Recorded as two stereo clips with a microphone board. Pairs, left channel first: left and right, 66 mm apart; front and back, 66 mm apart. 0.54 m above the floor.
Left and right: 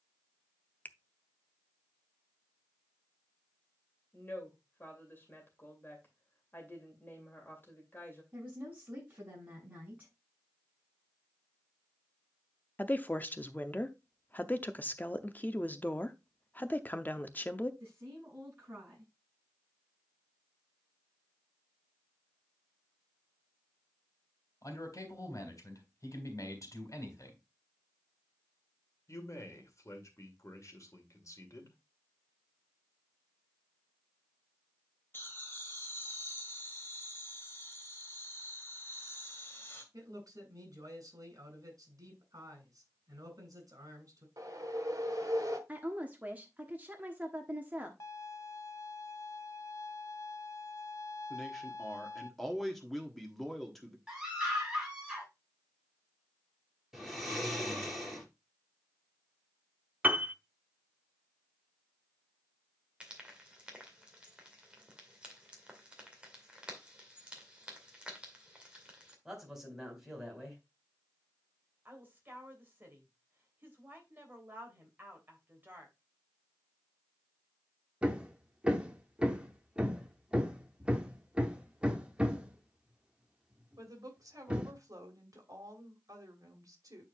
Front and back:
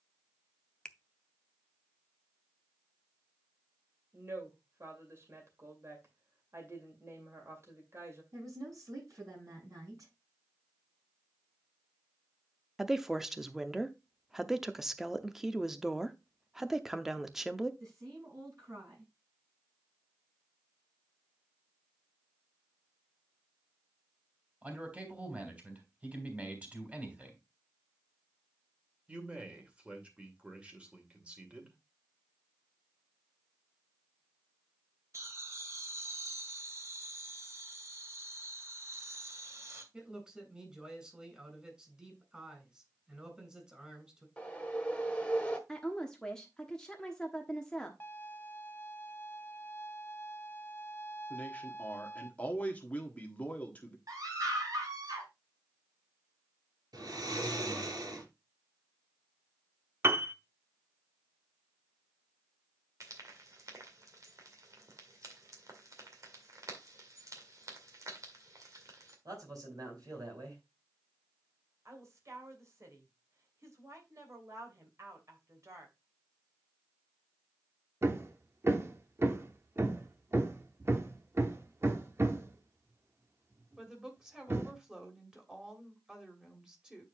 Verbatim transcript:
No, Father De Smet called back. I didn't name her after the Kaiser. There was no sleep for them that night. Had they forced his winder? Had they took a skeleton key to his door? Had they come down the chimbley? The same old cry. Under a capable management, he can be made to do anything. You may, Fledgeby graciously conceded. It looks at me joyously out of its deep eyes and opens its arms to... I almost wish I could shut myself up in a cell. The nation are and always will be loyal to the... Lots of us in the mountain feel that way. I will scour the city. His wife never allowed him out after dark. But the books have overflowed into all the other rooms, too.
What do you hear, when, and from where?
0.8 s a finger snap: 70° left, 0.5 m
4.1 s a woman speaking: 145° left, 2.5 m
8.3 s a woman speaking: 150° right, 5.5 m
12.8 s a woman speaking: 100° left, 0.7 m
17.8 s a woman speaking: 140° right, 6 m
24.6 s a man speaking: 115° left, 3 m
29.1 s a man speaking: 110° left, 2 m
35.1 s laughter: 140° left, 2.5 m
39.9 s a man speaking: 105° right, 3.5 m
44.4 s a whoosh: 70° right, 1.7 m
45.7 s a woman speaking: 65° right, 1.1 m
48.0 s a violin: 60° left, 0.6 m
51.3 s a man speaking: 10° left, 1.3 m
54.1 s a scream: 165° right, 3.5 m
56.9 s snoring: 175° right, 3.5 m
60.0 s a piano: 145° right, 0.8 m
63.0 s frying: 160° right, 2 m
69.2 s a man speaking: 170° right, 4 m
71.8 s a woman speaking: 145° right, 2.5 m
78.0 s hammering: 155° right, 1.0 m
83.8 s a woman speaking: 100° right, 2.5 m